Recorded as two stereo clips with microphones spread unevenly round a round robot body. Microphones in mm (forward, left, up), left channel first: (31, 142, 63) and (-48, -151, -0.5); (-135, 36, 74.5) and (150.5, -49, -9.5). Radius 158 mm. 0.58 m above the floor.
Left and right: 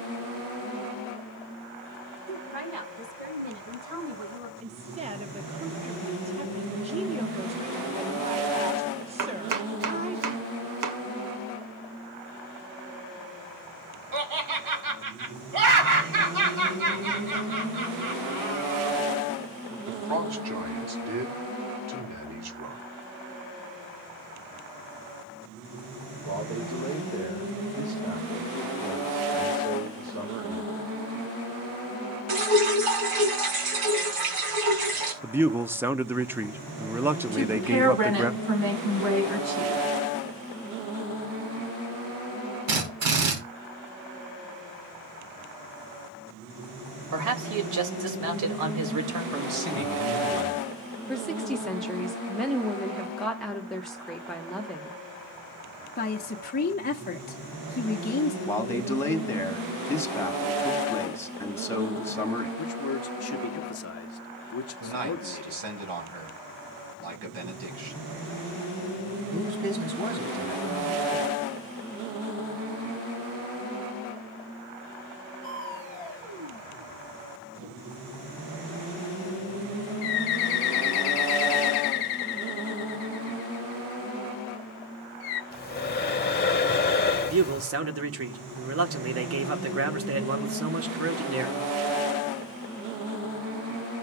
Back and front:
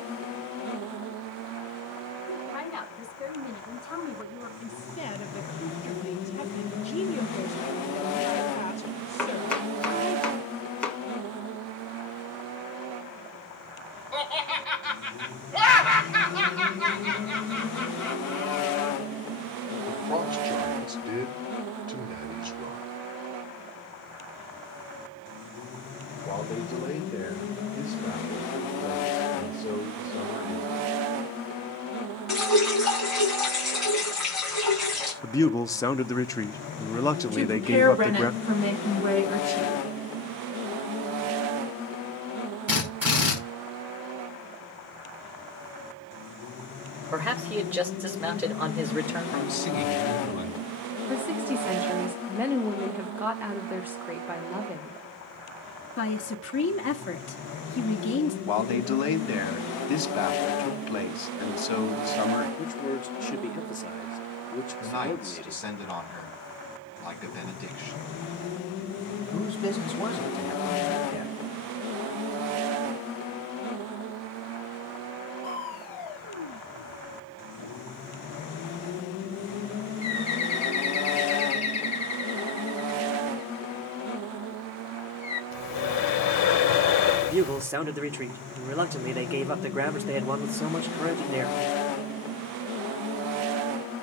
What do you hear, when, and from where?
2.3 s a woman speaking: 105° right, 8 m; by 4.5 s 110° right, 7 m
4.6 s a woman speaking: 120° right, 1.0 m
9.2 s chopping: 105° right, 1.4 m
14.1 s laughter: 105° right, 3.5 m
19.7 s a man speaking: 85° right, 2.5 m
26.2 s a man speaking: 125° right, 3 m
32.3 s dripping: 105° right, 3.5 m
35.2 s a man speaking: 90° right, 0.6 m
37.3 s a woman speaking: 80° right, 8 m
42.7 s a drill: 100° right, 5.5 m
47.1 s a man speaking: 95° right, 2.5 m
49.3 s a man speaking: 160° right, 5 m
51.1 s a woman speaking: 40° right, 1.1 m
56.0 s a woman speaking: 125° left, 1.1 m
58.5 s a man speaking: 165° left, 1.8 m
62.6 s a man speaking: 90° left, 0.9 m
64.8 s a man speaking: 110° right, 4 m
69.3 s a man speaking: 120° right, 3.5 m
75.4 s crushing: 135° right, 5 m
80.0 s a bird: 90° left, 0.7 m
85.5 s breathing: 135° left, 1.0 m
87.2 s a man speaking: 85° right, 1.3 m